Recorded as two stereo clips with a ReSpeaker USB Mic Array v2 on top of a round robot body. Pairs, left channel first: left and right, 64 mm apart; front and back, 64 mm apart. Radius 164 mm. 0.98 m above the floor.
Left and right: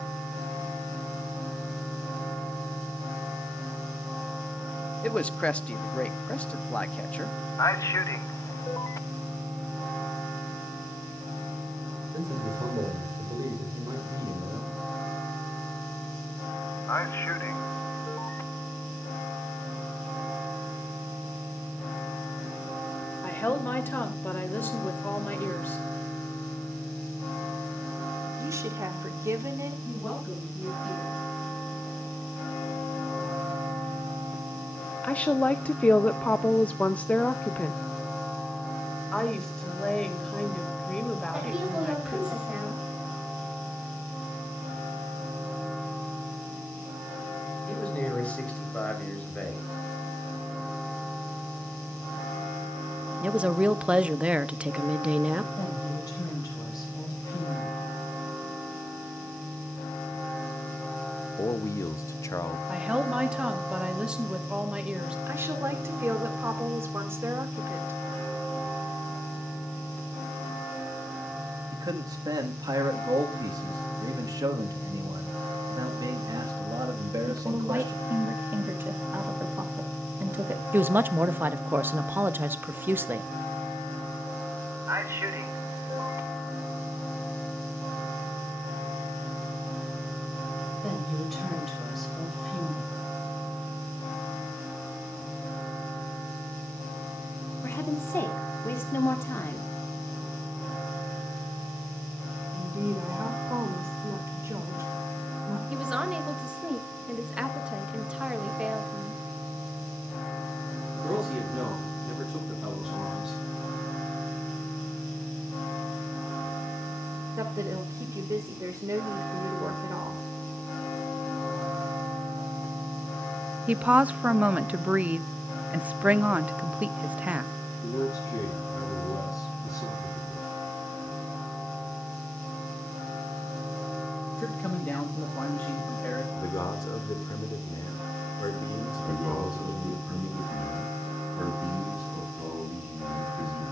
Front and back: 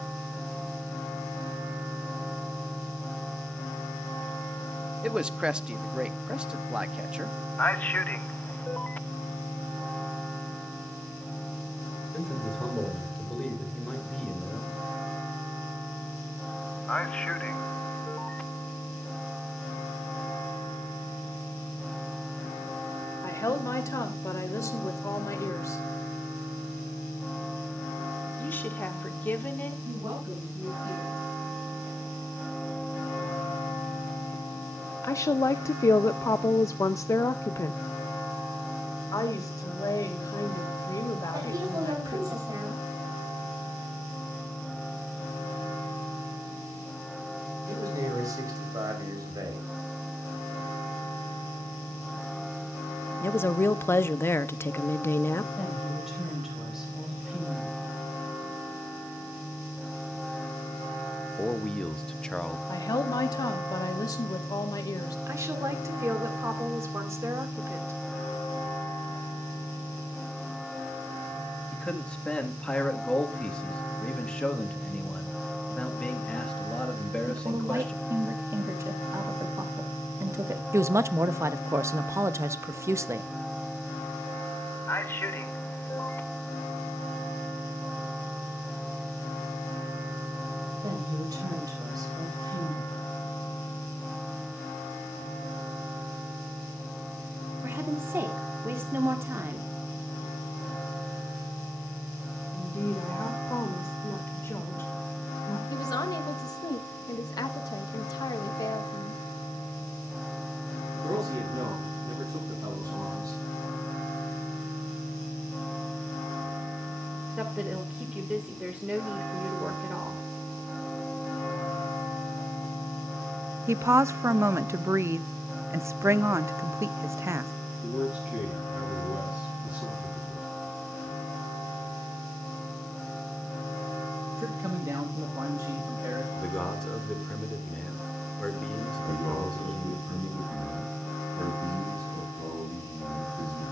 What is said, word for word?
It was Cresty, the great crested flycatcher. Nice shooting. Vincent was humble enough to believe that he might be in the right. Nice shooting. I held my tongue, but I listened with all my ears. You should have forgiven it. You welcomed your fear. I shall like to feel that Papa was once their occupant. I used to lay and kind of dream about it when I princess now. He was nearly sixty-five years of age. It was a real pleasure there to take a midday nap. Then he returned to us, all fear. Four wheels to Charles. I held my tongue, but I listened with all my ears. I shall like to feel that Papa was once their occupant. He couldn't spend pirate gold pieces or even show them to anyone without being asked a lot of embarrassing questions. He pulled a white fingered handkerchief out of her pocket and took it. He was much mortified, of course, and apologized profusely. Nice shooting. Then he returned to us, all fuming. For heaven's sake, waste no more time. Indeed, I have promised not to judge. Not he was unable to sleep, and his appetite entirely failed him. Girls he had known never took the fellow's arms. Except that it'll keep you busy. There's no need for you to work at all. He paused for a moment to breathe and sprang on to complete his task. The words changed, nevertheless, the subject. Trip coming down from the flying machine from Paris. The gods of the primitive man are beings. The gods of the primitive man are beings of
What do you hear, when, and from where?
5.0 s a man speaking: 125° left, 0.7 m
7.6 s a man speaking: 60° left, 0.8 m
12.1 s a man speaking: 80° right, 3 m
16.9 s a man speaking: 65° left, 0.8 m
23.2 s a woman speaking: 35° left, 2.0 m
28.4 s a woman speaking: 55° right, 1.5 m
29.9 s a woman speaking: 160° left, 7 m
35.0 s a woman speaking: 25° left, 0.6 m
39.1 s a woman speaking: 10° left, 2.5 m
41.3 s a woman speaking: 165° right, 3.5 m
47.7 s a man speaking: 160° left, 3.5 m
53.2 s a woman speaking: 30° right, 0.7 m
55.6 s a woman speaking: 95° left, 5 m
61.4 s a man speaking: 75° left, 0.7 m
62.7 s a woman speaking: 15° right, 1.6 m
65.3 s a woman speaking: 140° right, 2 m
71.7 s a man speaking: 75° right, 1.5 m
77.3 s a woman speaking: 140° right, 1.2 m
80.7 s a woman speaking: 145° right, 0.8 m
84.9 s a man speaking: 50° right, 2.0 m
90.8 s a woman speaking: straight behind, 4.5 m
97.6 s a woman speaking: 135° left, 1.4 m
102.5 s a woman speaking: 55° right, 2 m
105.7 s a woman speaking: 15° right, 1.0 m
110.9 s a man speaking: 165° right, 6.5 m
117.4 s a woman speaking: 110° right, 1.8 m
123.7 s a woman speaking: 150° right, 0.6 m
127.8 s a man speaking: 115° left, 7 m
134.4 s a man speaking: 145° left, 1.3 m
136.3 s a man speaking: 80° left, 1.9 m
139.0 s a man speaking: 165° right, 8.5 m